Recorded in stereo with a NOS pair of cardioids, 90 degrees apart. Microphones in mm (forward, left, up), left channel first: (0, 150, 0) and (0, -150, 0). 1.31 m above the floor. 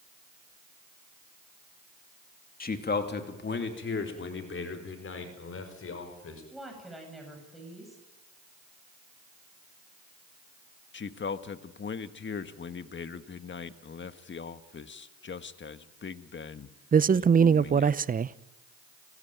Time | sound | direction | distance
2.6 | a man speaking | 30° left | 2.5 m
6.5 | a woman speaking | straight ahead | 8 m
10.9 | a man speaking | 40° left | 1.5 m
16.9 | a man speaking | 30° right | 0.7 m